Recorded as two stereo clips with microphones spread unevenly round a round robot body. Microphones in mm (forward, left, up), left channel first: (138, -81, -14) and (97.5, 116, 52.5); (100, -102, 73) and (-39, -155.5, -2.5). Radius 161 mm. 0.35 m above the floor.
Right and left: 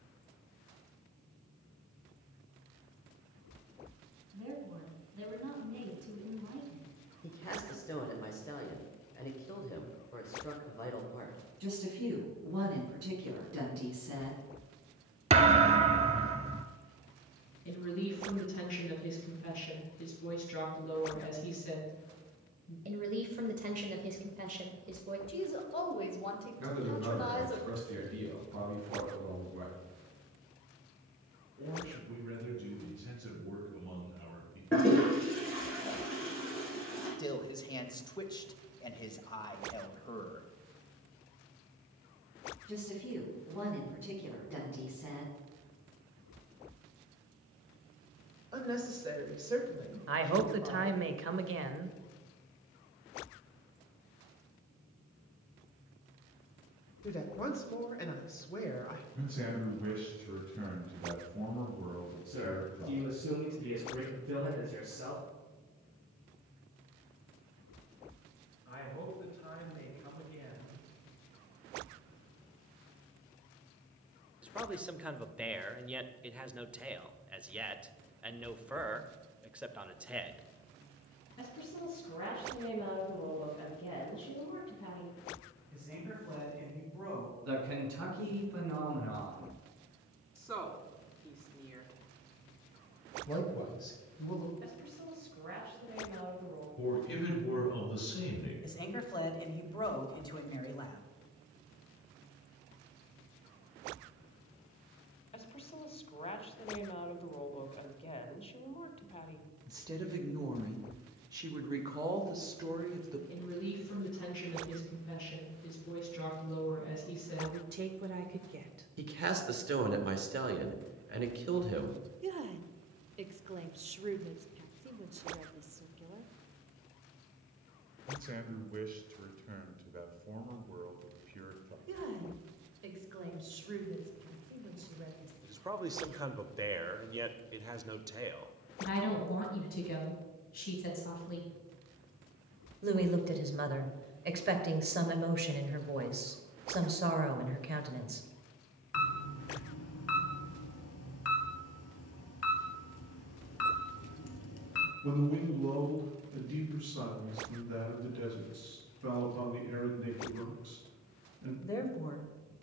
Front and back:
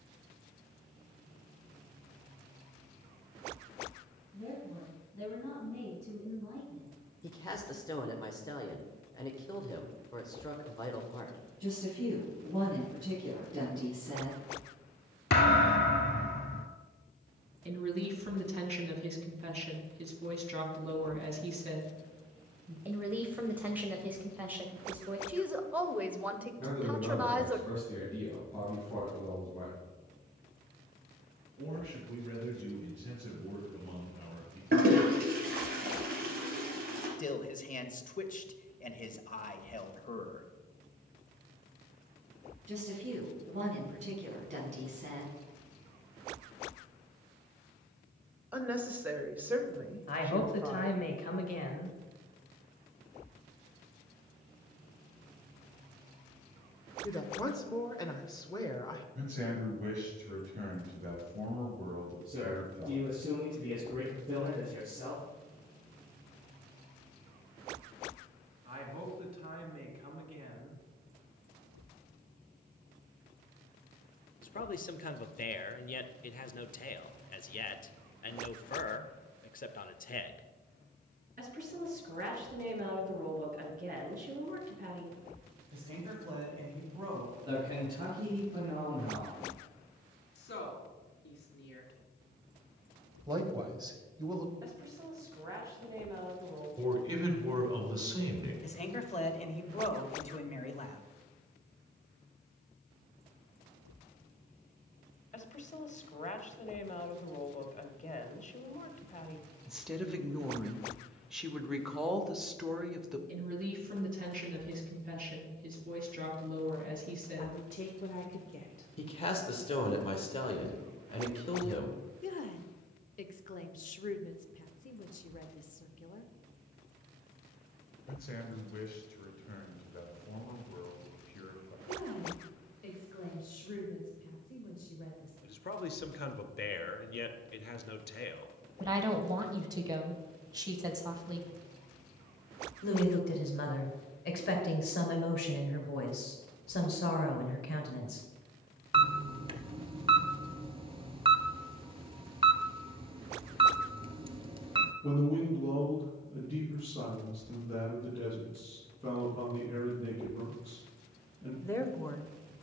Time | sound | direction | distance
4.3 | a woman speaking | 105° left | 4.5 m
7.2 | a man speaking | 75° right | 1.6 m
11.6 | a woman speaking | 140° left | 5.5 m
15.3 | a thud | 45° left | 1.2 m
17.6 | a woman speaking | 130° right | 3.5 m
22.9 | a woman speaking | 165° left | 1.1 m
25.3 | a woman speaking | 110° right | 1.6 m
26.6 | a man speaking | 110° left | 3 m
31.6 | a man speaking | 160° left | 5.5 m
34.7 | a toilet flushing | 165° right | 3 m
37.2 | a man speaking | 25° right | 1.5 m
42.7 | a woman speaking | 170° right | 4 m
48.5 | a woman speaking | 170° right | 1.4 m
50.1 | a man speaking | 80° left | 1.3 m
57.0 | a woman speaking | 70° right | 1.5 m
59.1 | a man speaking | 165° left | 6 m
62.2 | a man speaking | 140° left | 5.5 m
68.7 | a man speaking | 120° right | 4.5 m
74.4 | a man speaking | 10° right | 0.9 m
81.4 | a woman speaking | 150° right | 4.5 m
85.7 | a man speaking | 165° right | 2.5 m
87.5 | a man speaking | 140° left | 4.5 m
90.3 | a woman speaking | 20° left | 2.5 m
93.3 | a man speaking | 130° right | 2.5 m
94.6 | a woman speaking | 160° left | 2 m
96.8 | a man speaking | 105° right | 3.5 m
98.6 | a man speaking | 35° right | 1.9 m
105.3 | a woman speaking | 30° right | 1.9 m
109.7 | a woman speaking | 170° right | 1.3 m
113.3 | a woman speaking | 160° right | 5 m
117.4 | a woman speaking | 75° left | 1.0 m
119.0 | a man speaking | 95° left | 1.5 m
122.2 | a woman speaking | 45° left | 0.9 m
128.1 | a man speaking | 55° left | 1.7 m
131.9 | a woman speaking | 75° left | 1.9 m
135.4 | a man speaking | 15° left | 1.1 m
138.8 | a woman speaking | 110° right | 2 m
142.8 | a woman speaking | 60° left | 2.0 m
148.9 | a camera shutter | 95° right | 1.2 m
155.0 | a man speaking | 125° left | 5 m
161.6 | a woman speaking | 85° right | 1.6 m